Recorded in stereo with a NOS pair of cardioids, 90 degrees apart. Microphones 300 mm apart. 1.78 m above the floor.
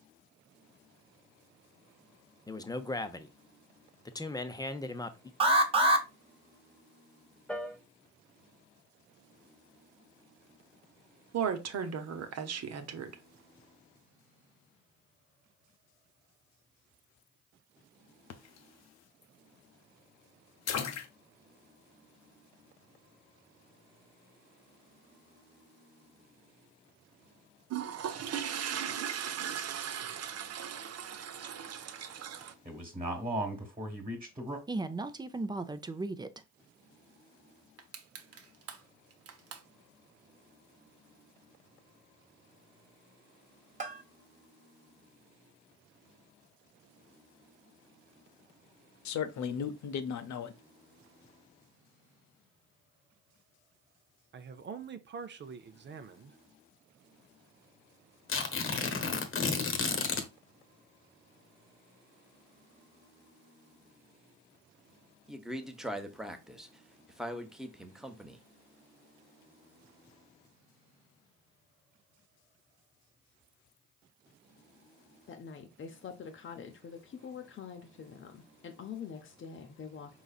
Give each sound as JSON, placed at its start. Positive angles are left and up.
{"t": 2.5, "sound": "a man speaking", "azimuth_deg": 15, "distance_m": 0.7}
{"t": 5.4, "sound": "an alarm", "azimuth_deg": -20, "distance_m": 1.1}
{"t": 7.5, "sound": "a piano", "azimuth_deg": 5, "distance_m": 0.8}
{"t": 11.3, "sound": "a woman speaking", "azimuth_deg": -60, "distance_m": 1.0}
{"t": 18.3, "sound": "a splash", "azimuth_deg": 60, "distance_m": 0.8}
{"t": 27.7, "sound": "a toilet flushing", "azimuth_deg": -55, "distance_m": 0.7}
{"t": 32.6, "sound": "a man speaking", "azimuth_deg": -20, "distance_m": 1.5}
{"t": 34.7, "sound": "a woman speaking", "azimuth_deg": -15, "distance_m": 0.6}
{"t": 37.8, "sound": "crushing", "azimuth_deg": -55, "distance_m": 1.0}
{"t": 43.8, "sound": "a bell", "azimuth_deg": -25, "distance_m": 1.2}
{"t": 49.0, "sound": "a man speaking", "azimuth_deg": 65, "distance_m": 0.8}
{"t": 54.3, "sound": "a man speaking", "azimuth_deg": -35, "distance_m": 0.6}
{"t": 58.3, "sound": "tearing paper", "azimuth_deg": 45, "distance_m": 1.1}
{"t": 65.3, "sound": "a man speaking", "azimuth_deg": 0, "distance_m": 1.0}
{"t": 75.3, "sound": "a woman speaking", "azimuth_deg": 45, "distance_m": 0.7}